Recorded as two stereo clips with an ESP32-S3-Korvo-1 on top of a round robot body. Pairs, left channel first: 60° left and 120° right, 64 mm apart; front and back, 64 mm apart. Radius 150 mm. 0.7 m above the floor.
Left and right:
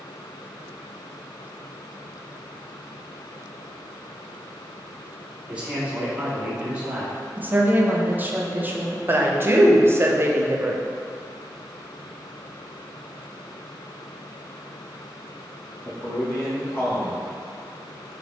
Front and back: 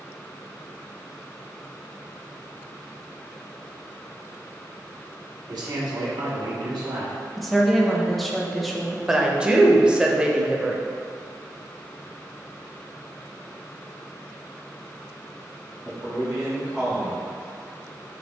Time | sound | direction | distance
5.5 | a man speaking | 165° left | 1.4 m
7.4 | a woman speaking | 90° right | 0.8 m
9.1 | a woman speaking | 110° right | 0.8 m
15.8 | a man speaking | 95° left | 1.2 m